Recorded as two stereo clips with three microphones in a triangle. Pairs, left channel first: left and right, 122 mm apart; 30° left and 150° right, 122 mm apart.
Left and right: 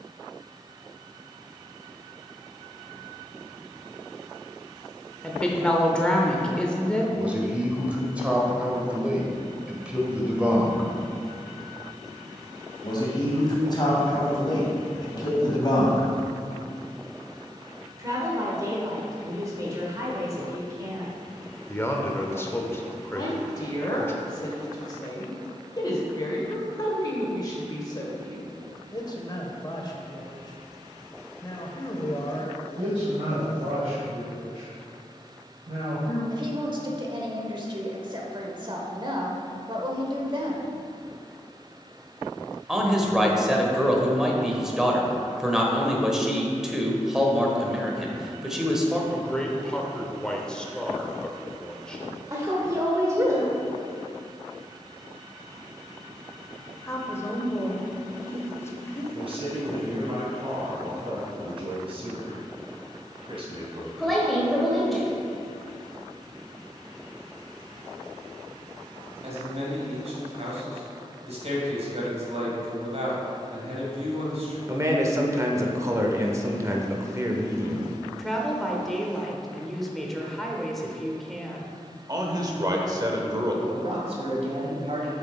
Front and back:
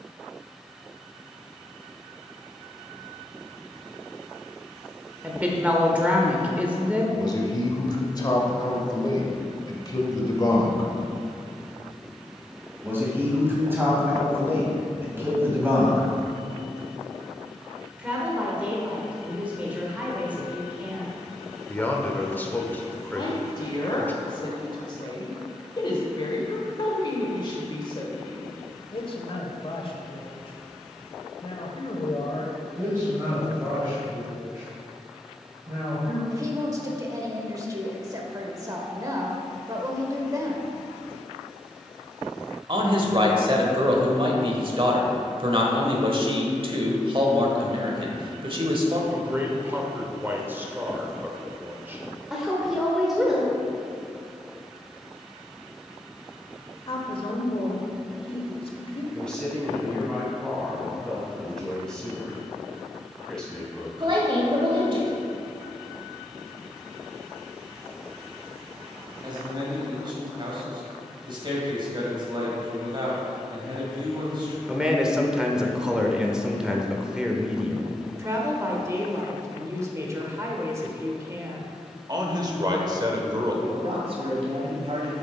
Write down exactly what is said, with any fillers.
A bit melodramatic, isn't it? Was it he who threw Top out of the lake and killed the Devon? Was it he who threw Top out of the lake and killed the Devon? Travel by daylight and use major highways if you can. Beyond it are the slopes of Craig. My dear, said Tuesday, it is very provoking that you should be so cute. It's a man of fashion, George. Now here we are. It's a man of fashion, George. Now here we are. He won't stick to any industry except for himself now. What will he do then? On his right sat a girl who might be his daughter, for not only was she, too, hallmark American, but she was far from a great puckered white scar of reflection. I hope he always will. Papa's own boy. We're sitting in a nearby car and felt to enjoy the scenery. Chris made a polite name for religion. As in many ancient houses, the staircase got its light from without and had a view of the street. A man is sometimes a colored and sometimes a clear medium. Travel by daylight and use major highways if you can. On his right sat a girl. Lots were again,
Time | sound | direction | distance
5.2 | a woman speaking | 155° left | 0.8 m
7.2 | a man speaking | 15° right | 1.4 m
12.8 | a man speaking | 140° left | 2 m
18.0 | a woman speaking | 85° right | 1.4 m
21.7 | a man speaking | 75° left | 0.8 m
23.1 | a woman speaking | 55° left | 1.3 m
28.9 | a man speaking | 50° left | 1.1 m
32.8 | a man speaking | 90° right | 2 m
36.3 | a woman speaking | 105° right | 1.0 m
42.7 | a man speaking | 175° right | 1.2 m
49.1 | a man speaking | 165° left | 0.9 m
52.3 | a woman speaking | 65° right | 1.0 m
56.9 | a woman speaking | 30° left | 1.2 m
59.1 | a man speaking | 55° right | 3 m
64.0 | a woman speaking | straight behind | 1.3 m
69.2 | a man speaking | 105° right | 2.5 m
74.7 | a man speaking | 75° right | 0.8 m
78.2 | a woman speaking | 175° left | 1.0 m
82.1 | a man speaking | 125° right | 1.0 m
83.7 | a man speaking | 115° right | 2.0 m